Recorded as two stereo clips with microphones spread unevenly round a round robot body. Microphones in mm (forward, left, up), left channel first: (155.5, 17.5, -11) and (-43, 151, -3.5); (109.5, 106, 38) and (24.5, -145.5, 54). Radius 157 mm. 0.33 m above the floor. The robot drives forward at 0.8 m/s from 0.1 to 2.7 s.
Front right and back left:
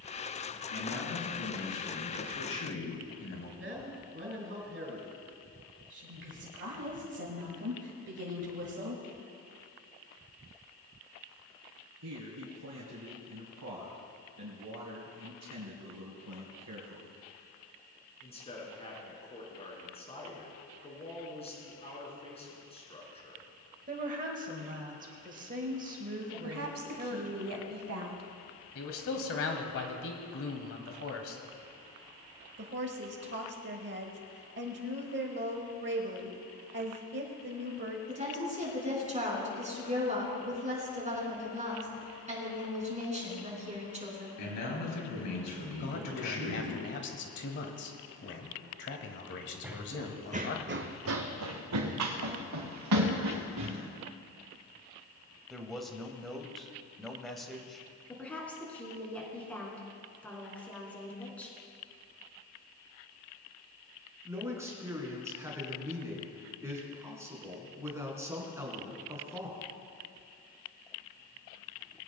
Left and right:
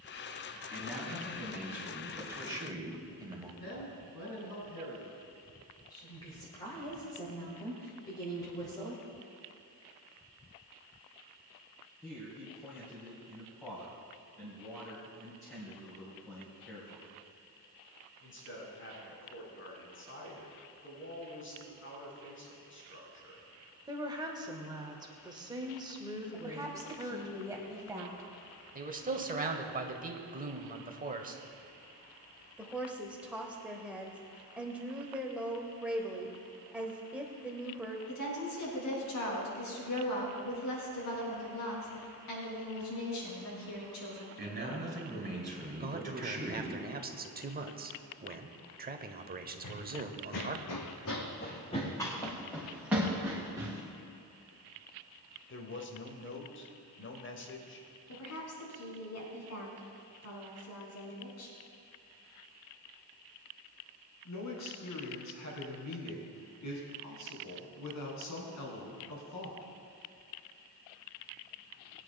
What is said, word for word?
And now, how can we make sure we look for a tree in the moment? Shouldn't be surprised, said Malcolm, beginning to whistle. Here he planted it in a pot and watered and tended the little plant carefully. Instead of having a courtyard inside it, the wall was the outer face of the structure. They were handsome lads with the same smooth and perhaps the key will yet be found. They were still surrounded by the deep gloom of the forest. The horses tossed their heads and drew their low bravely, as if the new birth... The tendency of the deaf child is to grow up with less development of mouth and of the imagination when hearing children. And now nothing remains for me but to assure you... after an absence of two months, when trapping operations were resumed on the Ark. There was no note, no message. But perhaps the key may yet be found, Alexey Alexandrovich. No experience having a meaning is possible without some element of thought.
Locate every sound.
0.7 s a man speaking: 20° right, 4 m; by 3.5 s 35° right, 2.5 m
3.6 s a man speaking: 115° left, 4.5 m
5.9 s a woman speaking: 140° left, 1.8 m
12.0 s a man speaking: 160° left, 2.5 m
18.2 s a man speaking: 30° left, 3.5 m
23.9 s a woman speaking: straight behind, 1.3 m
26.3 s a woman speaking: 170° left, 1.7 m
28.8 s a man speaking: 50° right, 1.5 m
32.6 s a woman speaking: 165° left, 1.2 m
38.1 s a woman speaking: 85° left, 4.5 m
44.4 s a man speaking: 50° right, 4.5 m
45.8 s a man speaking: 60° right, 1.2 m
49.6 s running footsteps: 60° left, 1.7 m; by 53.8 s 175° left, 3.5 m
55.5 s a man speaking: 55° left, 1.3 m
58.1 s a woman speaking: 50° left, 3.5 m
64.2 s a man speaking: 70° left, 3.5 m